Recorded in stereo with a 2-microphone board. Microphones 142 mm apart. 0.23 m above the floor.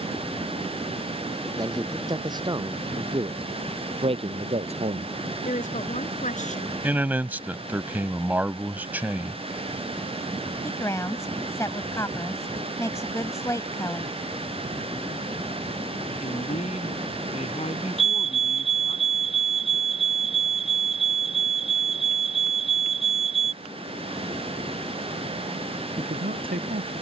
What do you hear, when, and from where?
1.6 s a man speaking: 25° right (ahead or behind); by 5.1 s 50° right (ahead or behind)
5.5 s a woman speaking: 60° left (ahead or behind)
6.8 s a man speaking: 10° right (ahead or behind)
10.6 s a woman speaking: 20° left (ahead or behind)
16.2 s a man speaking: 55° left (ahead or behind)
18.0 s a fire alarm: 40° left (ahead or behind)
26.0 s a man speaking: 80° right